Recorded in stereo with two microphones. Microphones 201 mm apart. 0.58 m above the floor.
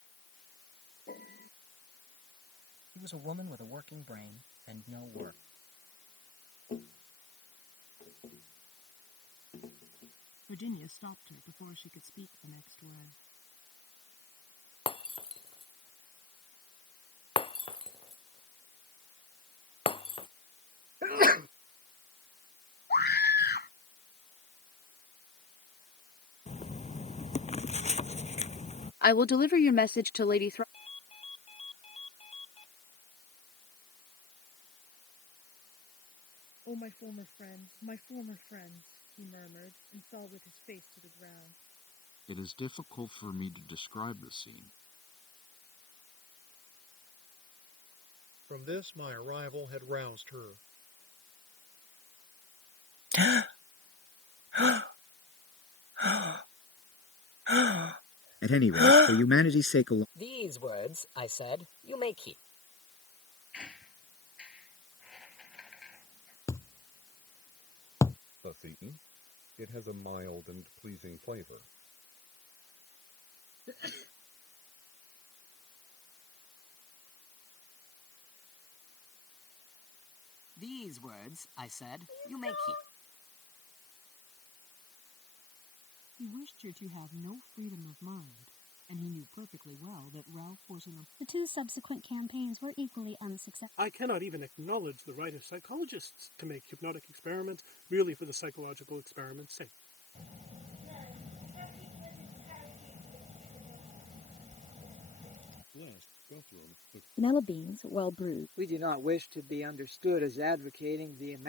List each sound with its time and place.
1.1 s a piano: 55° left (ahead or behind)
3.0 s a man speaking: 60° right (ahead or behind)
5.2 s tapping: 40° left (ahead or behind)
10.5 s a woman speaking: 75° left (ahead or behind)
14.9 s breaking glass: 25° left (ahead or behind)
21.0 s a sneeze: 45° right (ahead or behind)
22.9 s a scream: 50° left (ahead or behind)
26.5 s writing: 30° left (ahead or behind)
29.0 s a woman speaking: 50° left (ahead or behind)
30.7 s a ringtone: 30° left (ahead or behind)
36.7 s a woman speaking: 45° left (ahead or behind)
42.3 s a man speaking: 25° left (ahead or behind)
48.5 s a man speaking: 65° right (ahead or behind)
53.1 s a gasp: 75° right (ahead or behind)
58.4 s a man speaking: 80° left
60.1 s a man speaking: 30° left (ahead or behind)
63.5 s a squeak: 5° right (ahead or behind)
66.5 s a thud: 15° left (ahead or behind)
68.4 s a man speaking: 55° right (ahead or behind)
73.7 s a sneeze: 55° right (ahead or behind)
80.6 s a man speaking: centre (ahead or behind)
82.1 s crying: 85° left
86.2 s a woman speaking: 30° right (ahead or behind)
91.2 s a woman speaking: 25° right (ahead or behind)
93.8 s a man speaking: 50° right (ahead or behind)
100.2 s a child speaking: 35° right (ahead or behind)
105.7 s a man speaking: 65° left (ahead or behind)
107.2 s a woman speaking: 25° left (ahead or behind)
108.6 s a man speaking: 50° right (ahead or behind)